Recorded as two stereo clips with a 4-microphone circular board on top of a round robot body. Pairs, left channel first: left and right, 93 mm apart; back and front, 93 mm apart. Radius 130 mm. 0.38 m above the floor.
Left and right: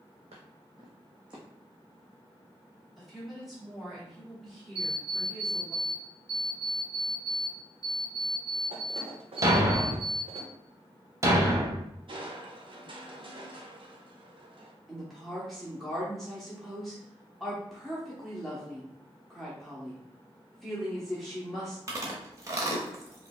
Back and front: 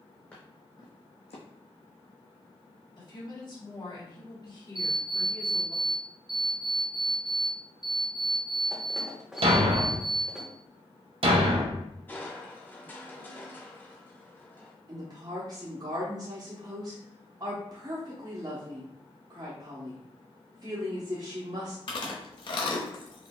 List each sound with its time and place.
0.3 s footsteps: 100° right, 1.0 m; by 1.4 s 175° right, 1.0 m
3.0 s a woman speaking: straight behind, 1.8 m
4.8 s an alarm clock: 85° right, 1.0 m
9.4 s a thud: 30° right, 0.6 m
12.1 s crushing: 110° right, 0.9 m
14.9 s a woman speaking: straight ahead, 1.0 m
21.9 s chewing: 150° right, 1.0 m